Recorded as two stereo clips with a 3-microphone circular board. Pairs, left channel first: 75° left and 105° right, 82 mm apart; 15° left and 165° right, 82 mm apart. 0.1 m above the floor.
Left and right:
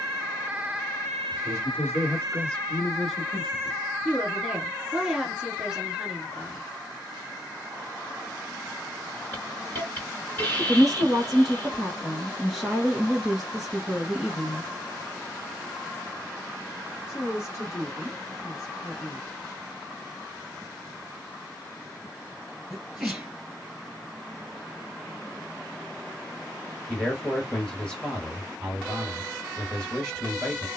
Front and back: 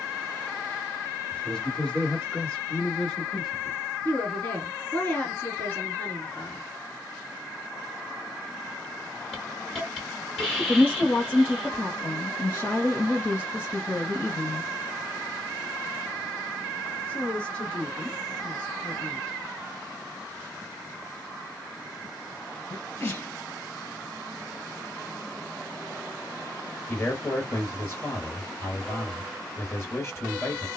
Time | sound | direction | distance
1.3 | a man speaking | 90° left | 1.5 m
4.0 | a woman speaking | 30° right | 1.9 m
9.3 | a hiss | 95° left | 1.5 m
10.7 | a woman speaking | 20° right | 1.3 m
17.1 | a woman speaking | 85° left | 1.3 m
22.7 | a sneeze | 20° right | 1.6 m
26.9 | a man speaking | straight ahead | 2 m